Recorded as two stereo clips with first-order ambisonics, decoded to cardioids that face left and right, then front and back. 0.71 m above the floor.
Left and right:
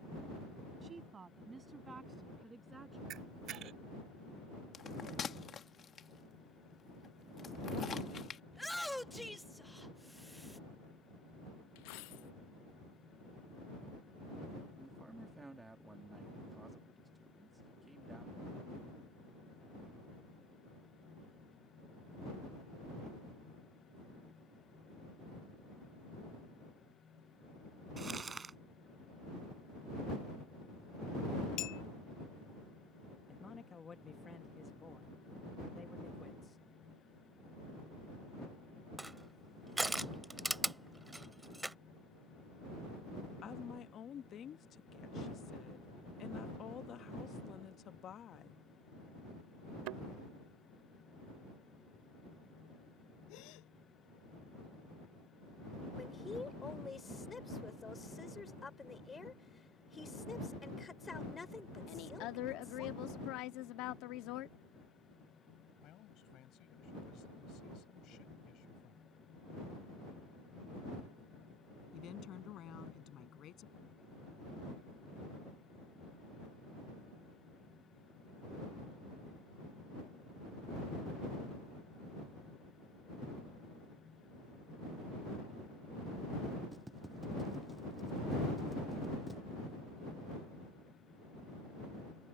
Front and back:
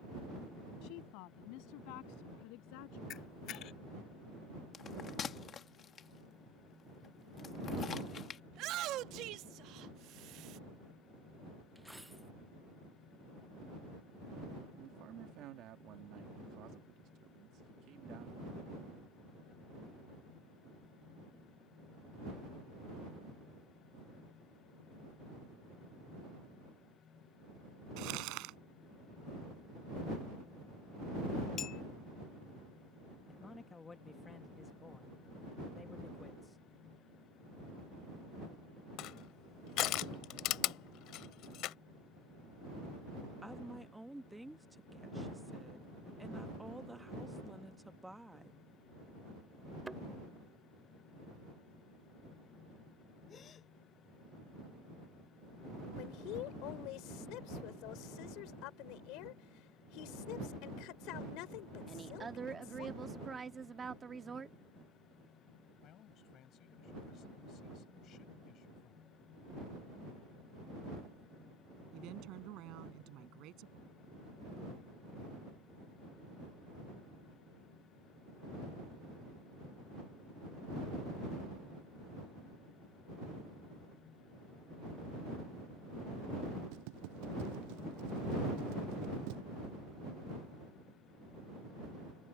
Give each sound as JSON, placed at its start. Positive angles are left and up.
{"t": 0.8, "sound": "a woman speaking", "azimuth_deg": -20}
{"t": 3.1, "sound": "a camera shutter", "azimuth_deg": -40}
{"t": 4.7, "sound": "a bell", "azimuth_deg": 40}
{"t": 8.5, "sound": "a shout", "azimuth_deg": 175}
{"t": 11.8, "sound": "a dropped coin", "azimuth_deg": 90}
{"t": 14.8, "sound": "a man speaking", "azimuth_deg": -165}
{"t": 28.0, "sound": "crumpling", "azimuth_deg": -165}
{"t": 31.6, "sound": "a clink", "azimuth_deg": 55}
{"t": 33.3, "sound": "a man speaking", "azimuth_deg": 45}
{"t": 39.0, "sound": "crushing", "azimuth_deg": -5}
{"t": 43.4, "sound": "a woman speaking", "azimuth_deg": 95}
{"t": 49.9, "sound": "a thud", "azimuth_deg": -95}
{"t": 53.3, "sound": "a gasp", "azimuth_deg": 60}
{"t": 56.0, "sound": "a woman speaking", "azimuth_deg": 15}
{"t": 61.9, "sound": "a woman speaking", "azimuth_deg": 110}
{"t": 65.8, "sound": "a man speaking", "azimuth_deg": 45}
{"t": 71.9, "sound": "a woman speaking", "azimuth_deg": 140}
{"t": 86.7, "sound": "footsteps", "azimuth_deg": -175}